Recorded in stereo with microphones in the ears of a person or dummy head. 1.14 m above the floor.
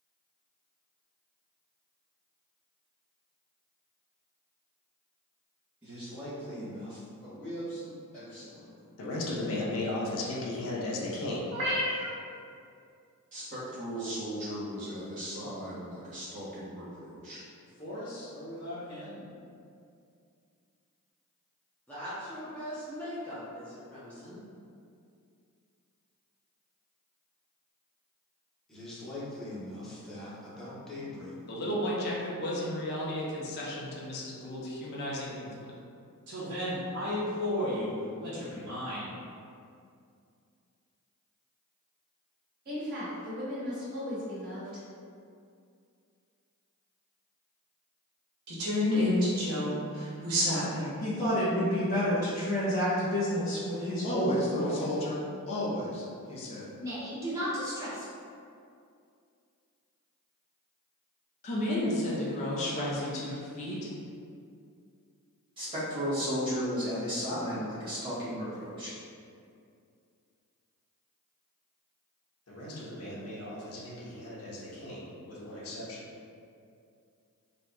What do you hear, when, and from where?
5.8 s a man speaking: 15° right (ahead or behind), 1.6 m; by 7.0 s 20° right (ahead or behind), 1.1 m
7.2 s a man speaking: 30° left (ahead or behind), 1.4 m
9.0 s a man speaking: 65° left (ahead or behind), 0.8 m
11.5 s a cat meowing: 60° right (ahead or behind), 0.7 m
13.3 s a man speaking: 45° right (ahead or behind), 1.3 m
17.6 s a man speaking: 25° left (ahead or behind), 1.2 m
21.9 s a woman speaking: 5° left (ahead or behind), 0.6 m
28.7 s a man speaking: 5° left (ahead or behind), 1.0 m
31.5 s a man speaking: 50° left (ahead or behind), 0.8 m
36.3 s a man speaking: 70° right (ahead or behind), 0.9 m
42.6 s a woman speaking: 55° right (ahead or behind), 1.9 m
48.5 s a woman speaking: 90° right, 1.1 m
51.0 s a woman speaking: 45° left (ahead or behind), 1.0 m
54.0 s a man speaking: 30° left (ahead or behind), 0.7 m
56.8 s a woman speaking: 15° right (ahead or behind), 0.6 m
61.4 s a woman speaking: 35° left (ahead or behind), 0.6 m
65.6 s a man speaking: 30° right (ahead or behind), 1.8 m
72.5 s a man speaking: 75° left (ahead or behind), 1.2 m